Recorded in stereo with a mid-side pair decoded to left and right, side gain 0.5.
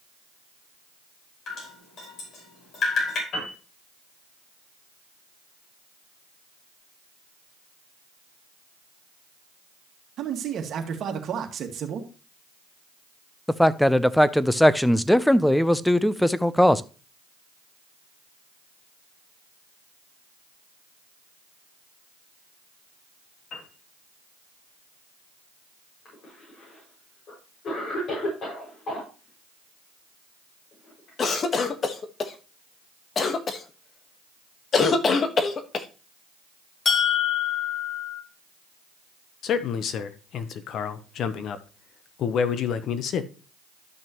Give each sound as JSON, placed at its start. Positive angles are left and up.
{"t": 1.5, "sound": "dripping", "azimuth_deg": 55, "distance_m": 5.0}
{"t": 3.3, "sound": "a piano", "azimuth_deg": 60, "distance_m": 8.0}
{"t": 10.2, "sound": "a man speaking", "azimuth_deg": -55, "distance_m": 1.9}
{"t": 13.5, "sound": "a man speaking", "azimuth_deg": 5, "distance_m": 0.6}
{"t": 23.5, "sound": "a piano", "azimuth_deg": 60, "distance_m": 4.5}
{"t": 26.1, "sound": "a cough", "azimuth_deg": 55, "distance_m": 6.0}
{"t": 31.2, "sound": "a cough", "azimuth_deg": 40, "distance_m": 1.5}
{"t": 36.9, "sound": "a bell", "azimuth_deg": 35, "distance_m": 1.6}
{"t": 39.4, "sound": "a man speaking", "azimuth_deg": 60, "distance_m": 1.0}